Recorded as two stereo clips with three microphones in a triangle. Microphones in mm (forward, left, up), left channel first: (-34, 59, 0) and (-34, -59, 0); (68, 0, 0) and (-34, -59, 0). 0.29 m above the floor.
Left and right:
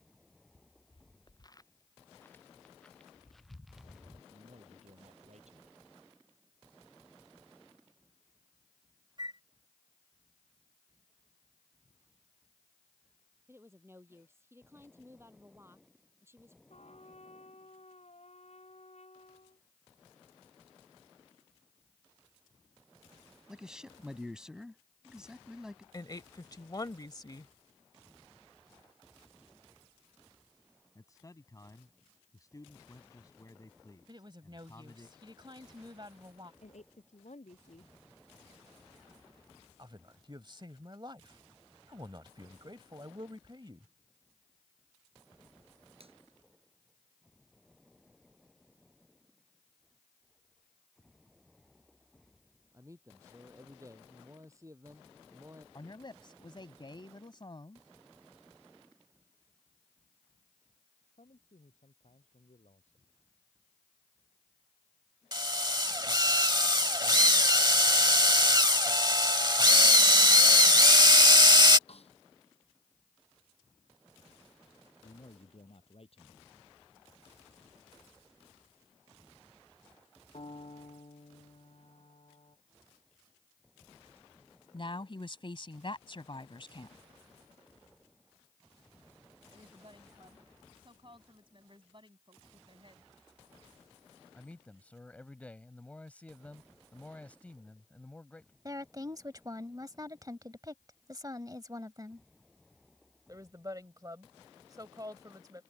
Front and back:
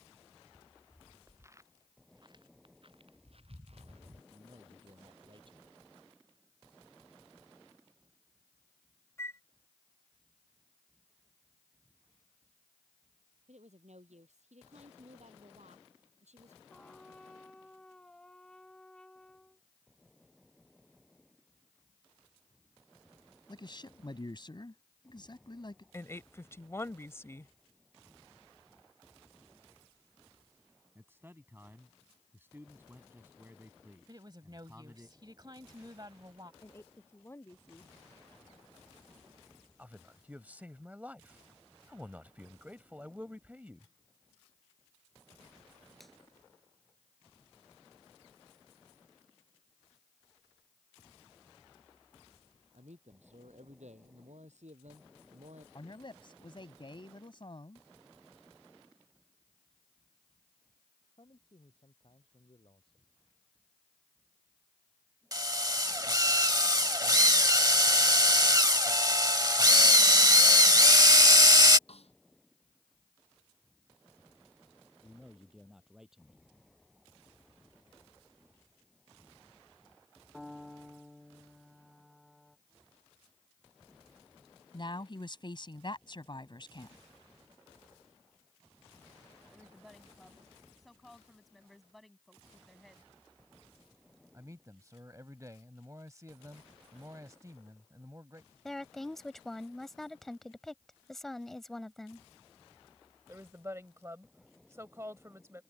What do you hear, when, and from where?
0.6 s footsteps: 125° left; by 4.2 s 175° right
4.3 s a man speaking: 105° right
9.2 s a flute: 40° right
13.5 s a woman speaking: 160° right
16.7 s a trumpet: 115° left
23.5 s a man speaking: 5° right
25.9 s a woman speaking: 75° left
30.9 s a man speaking: 145° left
34.1 s a woman speaking: 115° right
36.6 s a woman speaking: 100° left
39.8 s a man speaking: 80° right
46.0 s a finger snap: 60° right
52.7 s a man speaking: 155° right
55.8 s a man speaking: 55° left
61.2 s a man speaking: 75° left
65.3 s a drill: 115° right
71.9 s a snare drum: 60° left
75.0 s a man speaking: 125° left
80.3 s a piano: 125° left
84.7 s a woman speaking: 60° left
89.5 s a woman speaking: 60° right
94.3 s a man speaking: 165° left
98.7 s a woman speaking: 55° right
103.3 s a woman speaking: 105° right